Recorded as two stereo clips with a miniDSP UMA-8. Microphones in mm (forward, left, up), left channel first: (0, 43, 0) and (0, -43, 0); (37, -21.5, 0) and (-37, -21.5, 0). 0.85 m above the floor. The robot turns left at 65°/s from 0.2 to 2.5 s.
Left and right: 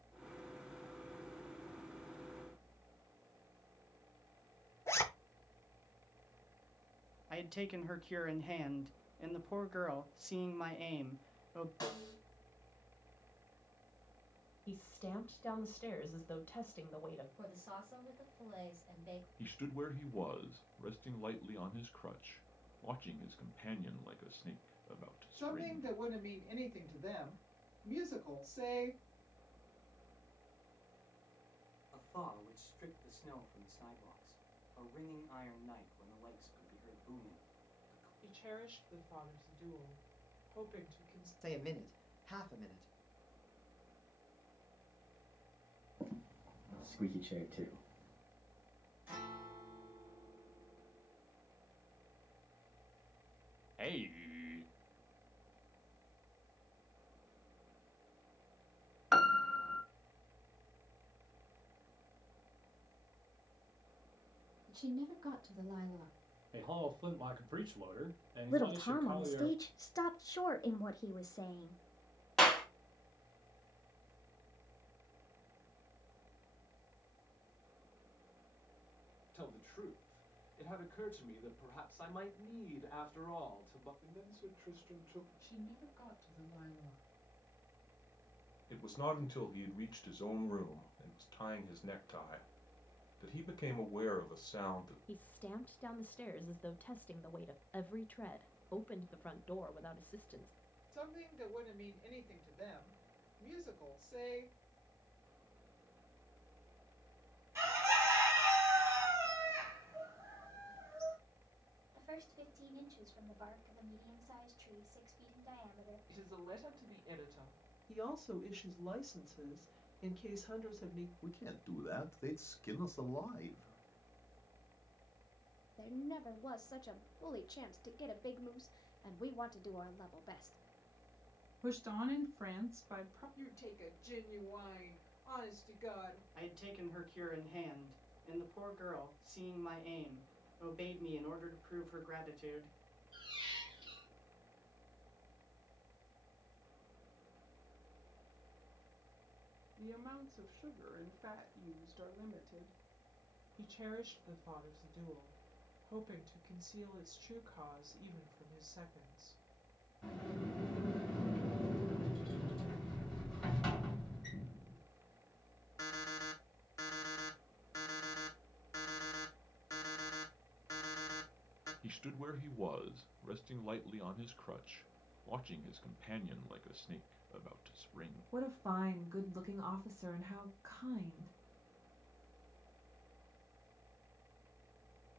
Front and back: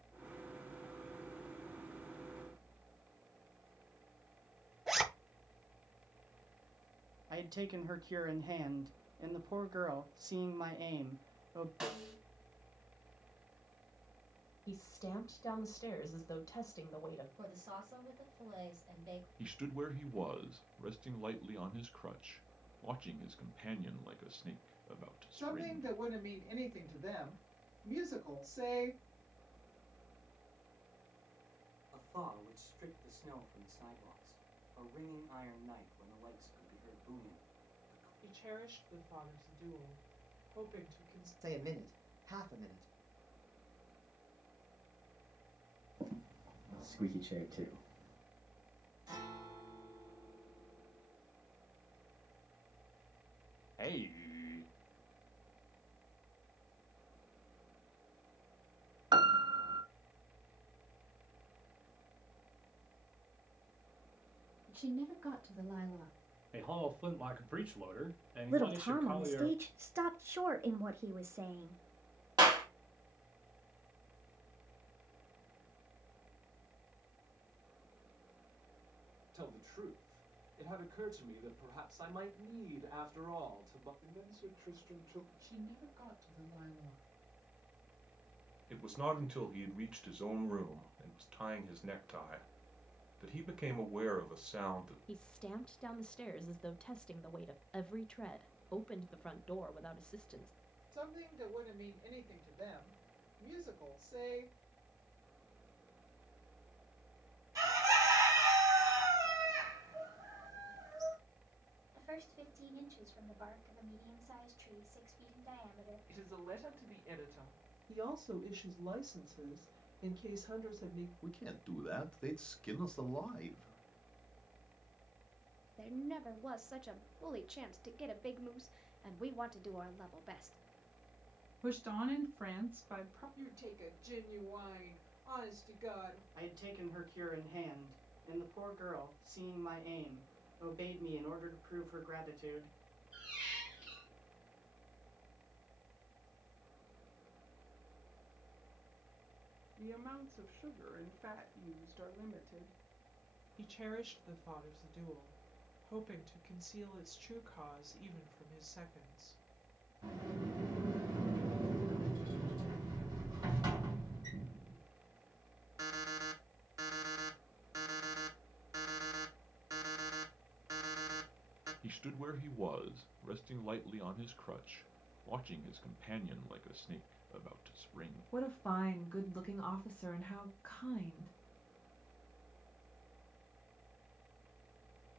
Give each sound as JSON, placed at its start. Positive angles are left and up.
{"t": 4.9, "sound": "a zipper", "azimuth_deg": 100, "distance_m": 0.5}
{"t": 7.3, "sound": "a man speaking", "azimuth_deg": -175, "distance_m": 0.8}
{"t": 11.8, "sound": "a snare drum", "azimuth_deg": 105, "distance_m": 1.4}
{"t": 14.7, "sound": "a woman speaking", "azimuth_deg": 25, "distance_m": 1.3}
{"t": 17.4, "sound": "a woman speaking", "azimuth_deg": -150, "distance_m": 3.0}
{"t": 19.4, "sound": "a man speaking", "azimuth_deg": 120, "distance_m": 0.7}
{"t": 25.4, "sound": "a woman speaking", "azimuth_deg": -150, "distance_m": 2.5}
{"t": 31.9, "sound": "a man speaking", "azimuth_deg": 150, "distance_m": 2.0}
{"t": 38.2, "sound": "a woman speaking", "azimuth_deg": -165, "distance_m": 3.0}
{"t": 41.4, "sound": "a man speaking", "azimuth_deg": 175, "distance_m": 1.2}
{"t": 46.0, "sound": "a squeak", "azimuth_deg": -160, "distance_m": 1.4}
{"t": 49.1, "sound": "a guitar", "azimuth_deg": -160, "distance_m": 3.0}
{"t": 53.8, "sound": "a man speaking", "azimuth_deg": -10, "distance_m": 0.6}
{"t": 59.1, "sound": "a piano", "azimuth_deg": 180, "distance_m": 0.5}
{"t": 64.7, "sound": "a woman speaking", "azimuth_deg": -115, "distance_m": 2.0}
{"t": 66.5, "sound": "a man speaking", "azimuth_deg": -110, "distance_m": 1.1}
{"t": 68.5, "sound": "a woman speaking", "azimuth_deg": 130, "distance_m": 0.8}
{"t": 72.4, "sound": "a clap", "azimuth_deg": 175, "distance_m": 1.8}
{"t": 79.3, "sound": "a man speaking", "azimuth_deg": 160, "distance_m": 2.0}
{"t": 84.0, "sound": "a man speaking", "azimuth_deg": -150, "distance_m": 3.0}
{"t": 85.3, "sound": "a woman speaking", "azimuth_deg": 150, "distance_m": 2.5}
{"t": 88.7, "sound": "a man speaking", "azimuth_deg": 105, "distance_m": 1.1}
{"t": 95.1, "sound": "a woman speaking", "azimuth_deg": 55, "distance_m": 0.5}
{"t": 100.9, "sound": "a woman speaking", "azimuth_deg": -170, "distance_m": 2.5}
{"t": 107.5, "sound": "a bird", "azimuth_deg": -145, "distance_m": 1.8}
{"t": 111.9, "sound": "a woman speaking", "azimuth_deg": -135, "distance_m": 2.5}
{"t": 116.1, "sound": "a woman speaking", "azimuth_deg": -120, "distance_m": 2.0}
{"t": 117.9, "sound": "a woman speaking", "azimuth_deg": 180, "distance_m": 1.5}
{"t": 121.2, "sound": "a man speaking", "azimuth_deg": 65, "distance_m": 0.8}
{"t": 125.8, "sound": "a woman speaking", "azimuth_deg": 100, "distance_m": 0.8}
{"t": 131.6, "sound": "a woman speaking", "azimuth_deg": -125, "distance_m": 1.2}
{"t": 133.4, "sound": "a woman speaking", "azimuth_deg": 140, "distance_m": 1.5}
{"t": 136.3, "sound": "a man speaking", "azimuth_deg": -170, "distance_m": 3.0}
{"t": 143.1, "sound": "a squeak", "azimuth_deg": -105, "distance_m": 2.0}
{"t": 149.8, "sound": "a woman speaking", "azimuth_deg": -125, "distance_m": 1.1}
{"t": 153.6, "sound": "a woman speaking", "azimuth_deg": -95, "distance_m": 1.1}
{"t": 160.0, "sound": "a sliding door", "azimuth_deg": 175, "distance_m": 2.5}
{"t": 165.8, "sound": "an alarm clock", "azimuth_deg": 140, "distance_m": 0.9}
{"t": 171.8, "sound": "a man speaking", "azimuth_deg": -145, "distance_m": 0.6}
{"t": 178.3, "sound": "a woman speaking", "azimuth_deg": -60, "distance_m": 0.9}